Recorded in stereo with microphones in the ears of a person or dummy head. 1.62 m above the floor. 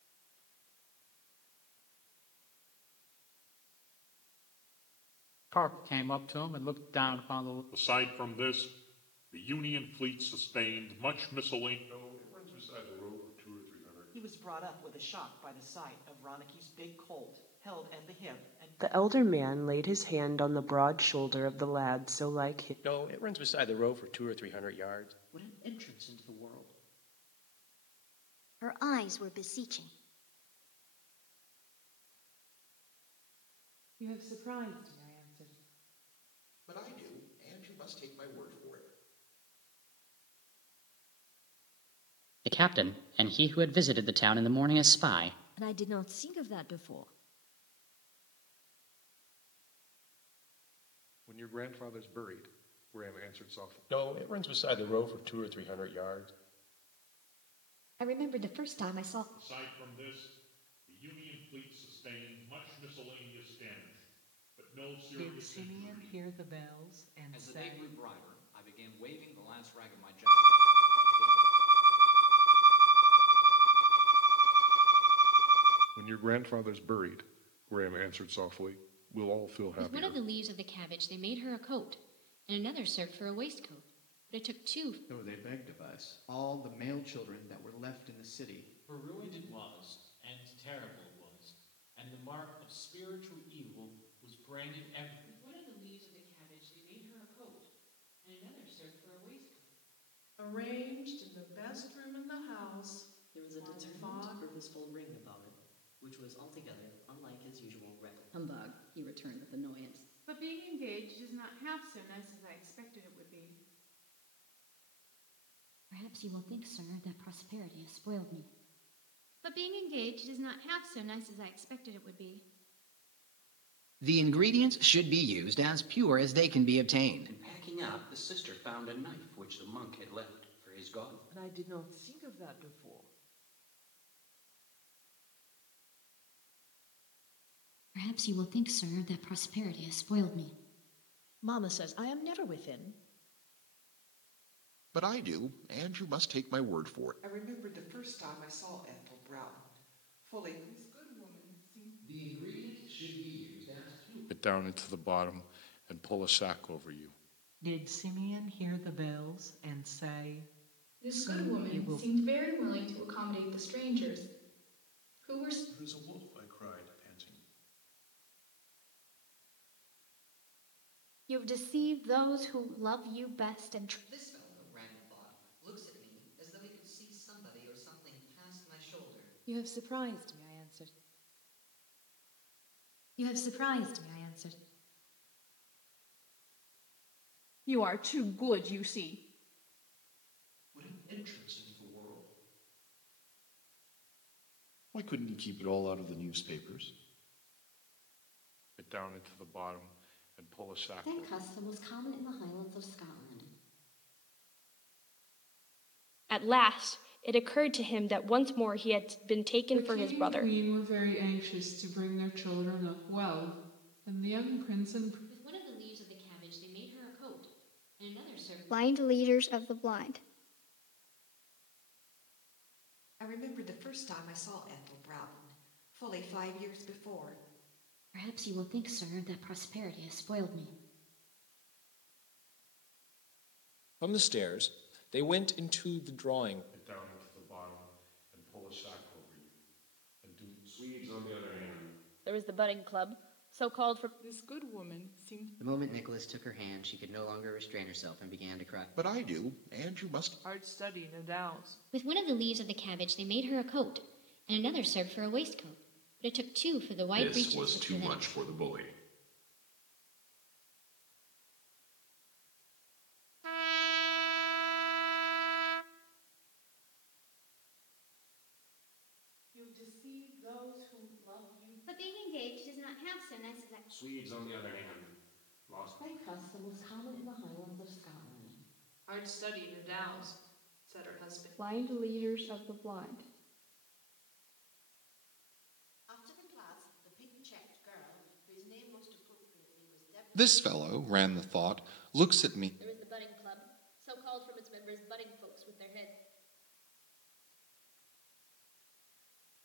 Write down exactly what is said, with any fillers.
Parker came up to him and looked down upon the... Aside from this, the Union fleet sustained much miscellaneous... No, it went beside the road for two or three hundred. He was brought up with a shock by the sight of Ronicky's big Colt, held at the hip. And the elder man laid his hand on the broad shoulder of the lad so like him. No, it runs beside the road for two or three hundred yards. What an entrance into the world. Her eyes were beseeching. You have surprised me, I answered. But I do, and you must take my word for it. The captain, and he who had visited the town in the morning as spy. And I did not think of that before. When your grandfather's buried, Graham answered softly. No, it runs beside the road for two or three hundred yards. I remember the first time I saw... Aside from this, the Union fleet sustained much miscellaneous damage, but no serious... Did Simeon hear the bells and As say... As the day grew brighter, I began waving the last rag of my jacket. When your grandfather's buried, Graham answered softly, we'll all feel happier. With one of the leaves of the cabbage, they made her a coat, and another served for a waistcoat. But it took two. So they begged of us, all the male children that were left in the city. For ruined it was, and terrible it was, and the mark of spiritual evil was branded everywhere. With one of the leaves of the cabbage, they made her a coat, and another served for a waistcoat. Arranged in the best room in the house, there was a determined, purposeful ring about it, which was altogether unlike his usual record. Humbug, he returned with annoyance. But being engaged is not half so nice as I expected it would be. Perhaps you will think, sir, that prosperity has spoiled me. But being engaged is not half so nice as I expected it would be. The ingredients should be used as pure as they can be obtained. In packing up, the sister found a knife which the monk had left for his god. But I did not think of that before. Perhaps you will think, sir, that prosperity has spoiled me. Mama says I am never within. But I do, and you must take my word for it. I remembered the first time I saw Ethel Brown. Fully, this good woman seemed... The ingredients should be used as pure. Get down into the bottom and pull a sack over you. Did Simeon hear the bells and say... This good woman will... seemed very willing to accommodate the strangers, who were... It was a wolf, I cried, panting. You've deceived those who love you best and... Tr- this looks at me as though he could see somebody or something past my shoulder. You have surprised me, I answered. You have surprised me, I answered. You are too good, you see. What an entrance into the world. Why couldn't you keep it all out of the newspapers? Get down into the bottom and pull a sack. That custom was common in the Highlands of Scotland. At last, it occurred to him that once more he had been taken the for his brother. The king and queen were very anxious to bring their children up well, and the young prince and... With one of the leaves of the cabbage, they made her a coat, and another served... Blind leaders of the blind. I remember the first time I saw Ethel Brown, fully five years before. Perhaps you will think, sir, that prosperity has spoiled me. From the stairs... They went into the drawing. Get down into the bottom and pull a sack over you. And do Swedes on the other hand. There was the budding club, so called for... This good woman seemed... The moment Nicholas took her hand, she could no longer restrain herself and began to cry. But I do, and you must... Hard study, no doubt. With one of the leaves of the cabbage, they made her a coat, and another served for a waistcoat. But it took two for the white breeches. This was too much for the bully. Swedes, on the other hand, lost... That custom was common in the Highlands of Scotland. Hard study, no doubt, said her husband. Blind leaders of the blind. After the class, the pink-checked girl, whose name most appropriately was Deborah... This fellow, ran the thought, looks at me... There was the budding club, so called from its members budding folks with their head.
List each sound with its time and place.
5.5 s a man speaking: 15° left (ahead or behind), 0.8 m
7.7 s a man speaking: 15° left (ahead or behind), 1.0 m
11.9 s a man speaking: 15° right (ahead or behind), 8 m
14.1 s a man speaking: 15° right (ahead or behind), 2.5 m
18.8 s a woman speaking: 15° right (ahead or behind), 0.5 m
22.8 s a man speaking: 45° left (ahead or behind), 0.8 m
25.3 s a man speaking: 75° left (ahead or behind), 1.6 m
28.6 s a woman speaking: 60° left (ahead or behind), 0.7 m
34.0 s a woman speaking: 50° right (ahead or behind), 2 m
36.7 s a man speaking: 55° left (ahead or behind), 5.5 m
42.5 s a man speaking: 25° right (ahead or behind), 0.6 m
45.6 s a woman speaking: 75° left (ahead or behind), 0.5 m
51.3 s a man speaking: 5° left (ahead or behind), 1.5 m
53.9 s a man speaking: 25° left (ahead or behind), 1.3 m
58.0 s a woman speaking: 45° right (ahead or behind), 0.9 m
59.3 s a man speaking: 45° right (ahead or behind), 4 m
65.1 s a woman speaking: 50° right (ahead or behind), 1.4 m
67.3 s a man speaking: 45° left (ahead or behind), 3.5 m
70.3 s a violin: 15° right (ahead or behind), 0.6 m
76.0 s a man speaking: 45° right (ahead or behind), 0.6 m
79.8 s a woman speaking: 50° right (ahead or behind), 1.3 m
85.1 s a man speaking: 50° left (ahead or behind), 1.5 m
88.9 s a man speaking: 20° left (ahead or behind), 5.5 m
95.2 s a woman speaking: 20° right (ahead or behind), 7.5 m
100.4 s a woman speaking: 65° left (ahead or behind), 7 m
103.3 s a man speaking: 65° left (ahead or behind), 5.5 m
108.3 s a woman speaking: 60° right (ahead or behind), 1.7 m
110.3 s a woman speaking: 55° right (ahead or behind), 2.5 m
115.9 s a woman speaking: 70° right (ahead or behind), 1.1 m
119.4 s a woman speaking: 65° right (ahead or behind), 1.5 m
124.0 s a man speaking: 90° right, 0.7 m
127.3 s a man speaking: 20° right (ahead or behind), 3.5 m
131.3 s a woman speaking: 15° right (ahead or behind), 1.7 m
137.9 s a woman speaking: 60° left (ahead or behind), 1.9 m
141.4 s a woman speaking: 75° left (ahead or behind), 1.1 m
144.9 s a man speaking: 85° right, 0.5 m
147.2 s a woman speaking: 50° right (ahead or behind), 4.5 m
150.6 s a woman speaking: 15° right (ahead or behind), 9.5 m
152.0 s a man speaking: 70° right (ahead or behind), 6.5 m
154.3 s a man speaking: 45° left (ahead or behind), 0.6 m
157.6 s a woman speaking: 80° right, 1.4 m
161.0 s a woman speaking: 80° right, 7 m
165.7 s a man speaking: 85° left, 4.5 m
171.3 s a woman speaking: 80° right, 1.2 m
174.1 s a man speaking: 85° right, 8 m
179.5 s a woman speaking: 20° right (ahead or behind), 1.0 m
183.2 s a woman speaking: 80° left, 1.8 m
187.7 s a woman speaking: 15° left (ahead or behind), 0.7 m
190.7 s a man speaking: 85° right, 9 m
194.9 s a man speaking: 35° left (ahead or behind), 1.5 m
198.8 s a man speaking: 10° right (ahead or behind), 1.1 m
201.0 s a woman speaking: 80° left, 3 m
206.3 s a woman speaking: 5° left (ahead or behind), 0.8 m
209.7 s a woman speaking: 80° right, 2 m
215.3 s a woman speaking: 80° right, 4.5 m
218.7 s a woman speaking: 45° left (ahead or behind), 0.5 m
223.2 s a woman speaking: 55° left (ahead or behind), 3.5 m
228.1 s a woman speaking: 50° right (ahead or behind), 1.6 m
234.0 s a man speaking: 40° left (ahead or behind), 0.8 m
236.7 s a man speaking: 5° right (ahead or behind), 6 m
240.7 s a man speaking: 75° right (ahead or behind), 4.5 m
242.3 s a woman speaking: 35° right (ahead or behind), 0.5 m
244.2 s a woman speaking: 10° left (ahead or behind), 1.1 m
245.6 s a man speaking: 65° right (ahead or behind), 1.2 m
249.0 s a man speaking: 55° right (ahead or behind), 0.9 m
250.4 s a woman speaking: 20° right (ahead or behind), 0.9 m
251.9 s a woman speaking: 35° right (ahead or behind), 1.1 m
257.2 s a man speaking: 70° right (ahead or behind), 1.9 m
263.4 s a trumpet: 75° right (ahead or behind), 0.6 m
269.5 s a woman speaking: 50° right (ahead or behind), 8.5 m
271.9 s a woman speaking: 40° left (ahead or behind), 3.5 m
273.9 s a man speaking: 20° left (ahead or behind), 4 m
276.0 s a woman speaking: 20° left (ahead or behind), 4.5 m
279.1 s a woman speaking: 80° right, 5 m
281.6 s a woman speaking: 15° right (ahead or behind), 1.1 m
286.1 s a woman speaking: 70° left (ahead or behind), 6 m
290.4 s a man speaking: 40° right (ahead or behind), 0.6 m
292.8 s a woman speaking: 60° right (ahead or behind), 2.5 m